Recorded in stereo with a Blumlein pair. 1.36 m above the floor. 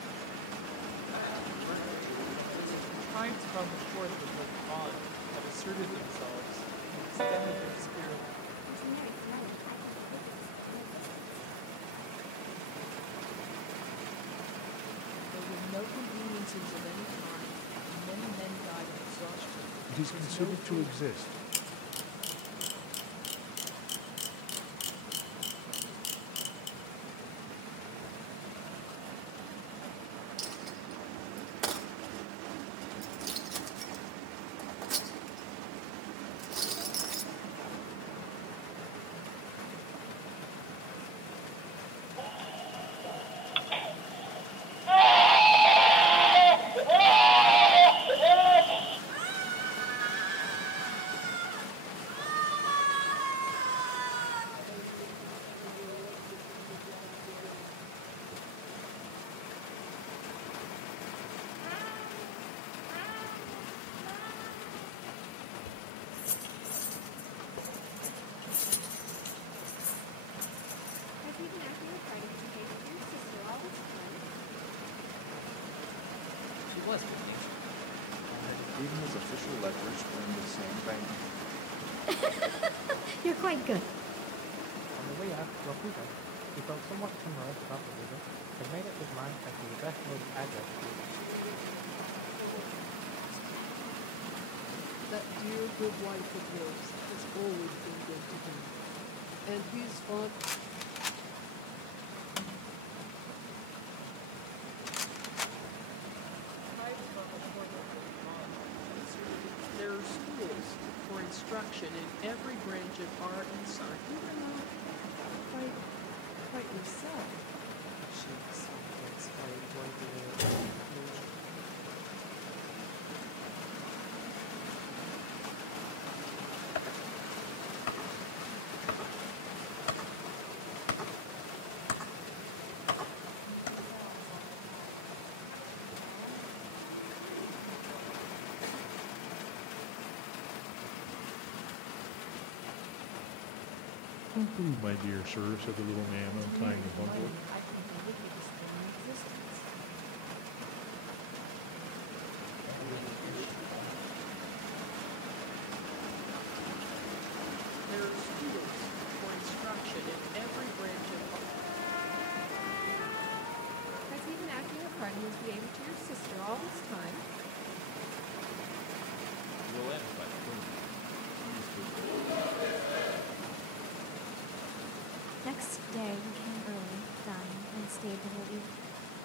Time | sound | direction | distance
0.9 | a man speaking | 65° left | 5 m
2.9 | a woman speaking | 25° right | 2 m
7.2 | a piano | 30° right | 2.5 m
8.7 | a woman speaking | 70° left | 1.8 m
15.3 | a woman speaking | 25° left | 1.4 m
19.9 | a man speaking | 40° left | 0.6 m
21.5 | a camera shutter | 25° left | 1.3 m
30.4 | a dropped coin | 25° right | 1.9 m
42.2 | a baby crying | 5° right | 1.4 m
49.1 | a scream | 55° right | 1.2 m
54.5 | a woman speaking | 65° left | 5.5 m
61.5 | a cat meowing | 50° left | 1.9 m
65.7 | keys jangling | 55° left | 4 m
71.2 | a woman speaking | 45° left | 3.5 m
76.7 | a man speaking | 65° left | 0.9 m
78.8 | a man speaking | straight ahead | 2 m
81.8 | a giggle | 15° right | 1.1 m
85.0 | a man speaking | 20° right | 0.9 m
91.1 | a woman speaking | 60° left | 4.5 m
95.1 | a woman speaking | 40° left | 0.6 m
100.4 | a rattle | 20° left | 1.3 m
106.5 | a woman speaking | 65° right | 2.5 m
109.8 | a woman speaking | 15° left | 1.4 m
114.1 | a woman speaking | 40° left | 1.9 m
120.4 | a door slam | 60° left | 4.5 m
126.8 | chopping | 60° left | 4 m
133.4 | a woman speaking | 55° left | 4.5 m
138.6 | a snare drum | 60° left | 5 m
144.3 | a man speaking | 30° left | 0.8 m
146.3 | a woman speaking | 60° right | 1.4 m
152.7 | a man speaking | 65° left | 5.5 m
157.9 | a woman speaking | 25° right | 3 m
161.5 | a trumpet | 70° left | 5 m
164.1 | a woman speaking | 10° right | 1.9 m
169.6 | a man speaking | 35° left | 1.5 m
171.9 | a shout | 55° left | 4 m
175.4 | a woman speaking | 10° left | 1.2 m